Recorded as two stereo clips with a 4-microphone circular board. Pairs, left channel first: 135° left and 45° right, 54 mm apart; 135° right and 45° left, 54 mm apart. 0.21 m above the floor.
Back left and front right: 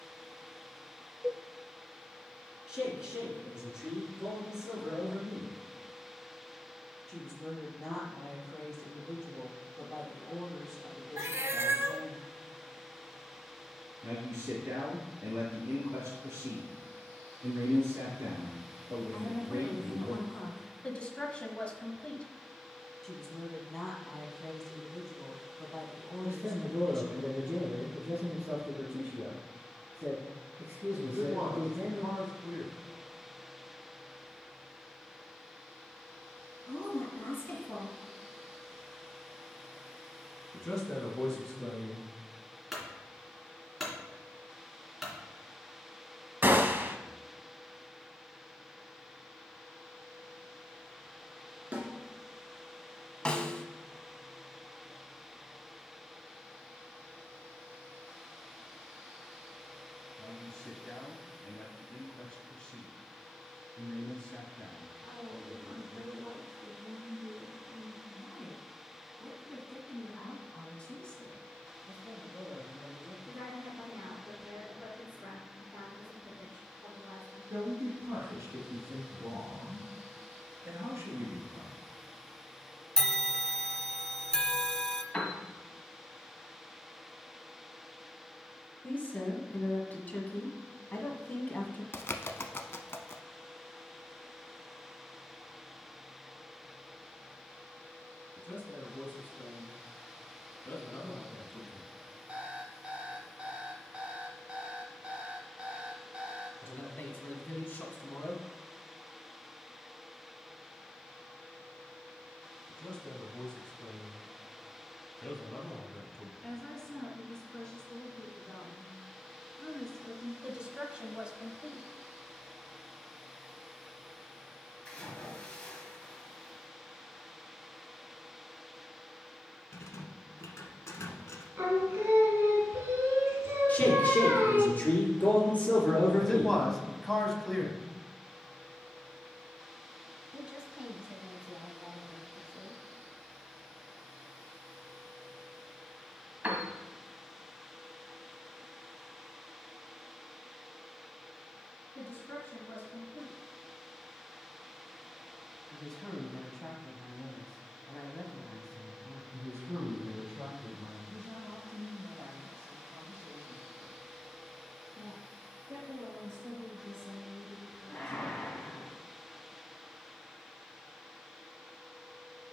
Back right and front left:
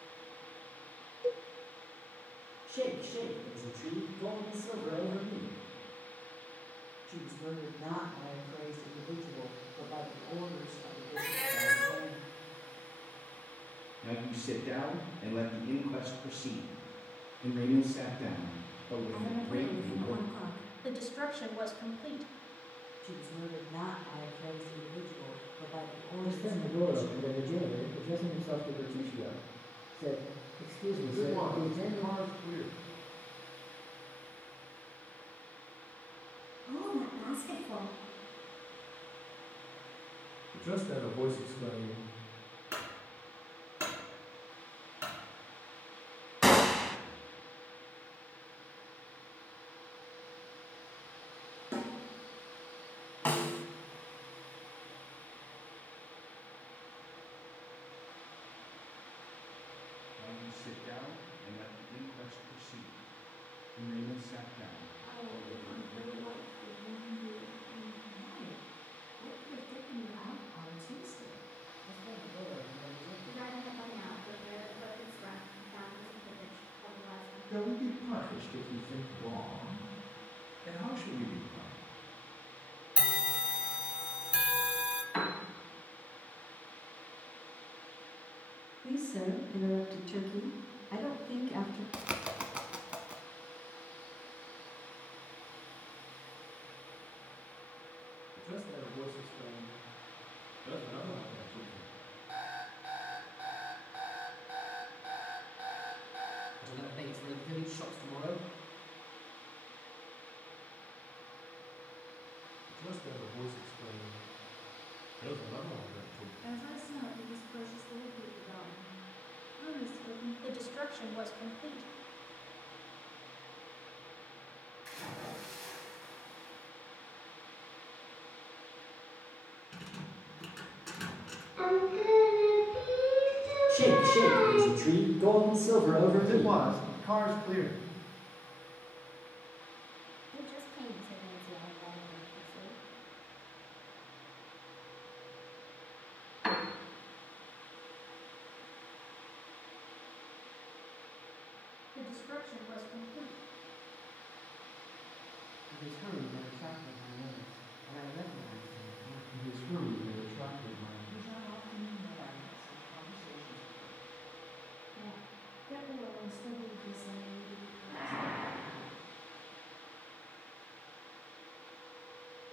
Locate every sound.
1.2 s a cowbell: 25° left, 1.0 m
2.7 s a man speaking: 30° left, 3 m
7.1 s a woman speaking: 55° left, 2.5 m
11.2 s a cat meowing: 50° right, 0.5 m
14.0 s a man speaking: 20° right, 3.5 m
19.1 s a woman speaking: 140° left, 1.8 m
20.8 s a woman speaking: 160° left, 1.1 m
23.0 s a woman speaking: 145° right, 1.5 m
26.2 s a man speaking: 15° right, 1.6 m
31.1 s a man speaking: 15° right, 1.3 m
36.7 s a woman speaking: 85° left, 3 m
40.5 s a man speaking: 155° right, 1.9 m
42.7 s a clunk: 45° left, 3 m
46.4 s a gunshot: 50° right, 0.7 m
51.7 s a snare drum: 10° left, 2 m
53.2 s a snare drum: 165° right, 0.7 m
60.2 s a man speaking: 100° left, 1.1 m
65.0 s a woman speaking: 5° left, 2.5 m
68.1 s a woman speaking: 165° right, 2.0 m
71.9 s a man speaking: 15° left, 1.8 m
73.3 s a woman speaking: 5° right, 3.5 m
77.5 s a man speaking: 30° right, 3 m
83.0 s a bell: 70° left, 0.6 m
85.1 s a piano: straight behind, 1.7 m
88.8 s a woman speaking: 175° left, 1.5 m
91.9 s a bird: 105° left, 0.6 m
98.4 s a man speaking: 100° left, 1.8 m
102.3 s an alarm clock: 10° left, 1.0 m
106.6 s a man speaking: 165° left, 1.4 m
112.7 s a man speaking: 175° left, 1.2 m
116.4 s a woman speaking: 150° right, 1.8 m
120.4 s a woman speaking: 60° right, 1.0 m
124.8 s a splash: 160° left, 1.7 m
129.7 s a rattle: 140° left, 1.0 m
131.6 s singing: 25° right, 1.2 m
133.7 s a man speaking: 75° left, 3 m
136.2 s a man speaking: 55° left, 1.4 m
140.3 s a woman speaking: 20° left, 1.3 m
146.4 s a piano: 30° right, 1.5 m
151.9 s a woman speaking: 170° left, 2.5 m
155.7 s a man speaking: 155° right, 1.6 m
159.3 s a man speaking: 20° right, 3.5 m
161.1 s a woman speaking: 15° right, 4 m
165.0 s a woman speaking: 30° right, 3 m
167.9 s a whoosh: 95° left, 1.0 m